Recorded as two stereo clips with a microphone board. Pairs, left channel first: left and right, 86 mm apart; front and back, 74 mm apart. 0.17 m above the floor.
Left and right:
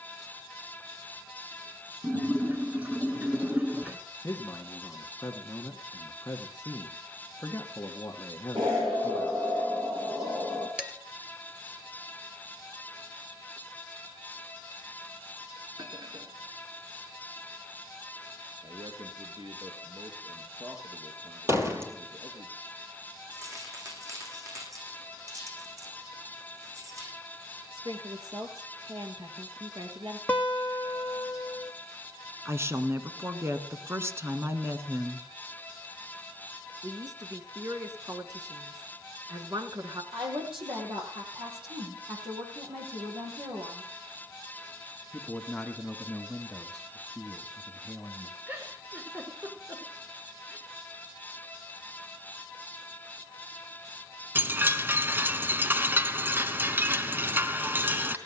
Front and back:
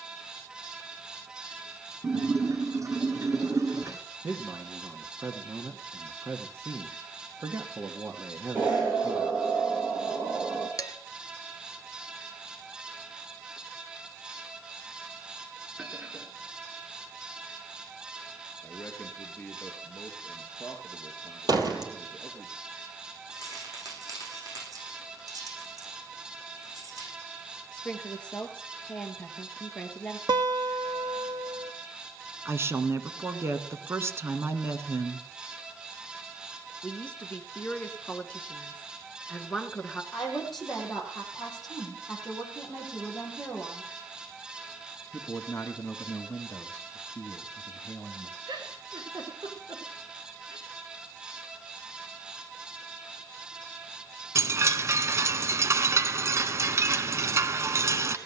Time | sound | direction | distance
2.0 | a splash | 155° right | 1.6 m
4.2 | a man speaking | 140° left | 1.5 m
8.6 | an explosion | 110° right | 9 m
10.8 | dishes clattering | 15° right | 1.5 m
15.8 | a bell | 100° right | 2.0 m
18.6 | a man speaking | 65° right | 2.5 m
21.5 | a door slam | 150° right | 3.5 m
23.3 | keys jangling | 140° right | 8 m
27.7 | a woman speaking | 75° right | 3.5 m
30.3 | a guitar | 160° left | 1.6 m
32.5 | a woman speaking | 140° right | 1.6 m
36.8 | a woman speaking | 70° right | 1.9 m
40.1 | a woman speaking | 90° right | 6 m
45.1 | a man speaking | 10° left | 1.2 m
48.5 | a giggle | 160° right | 4.5 m
54.4 | a chime | 145° right | 1.1 m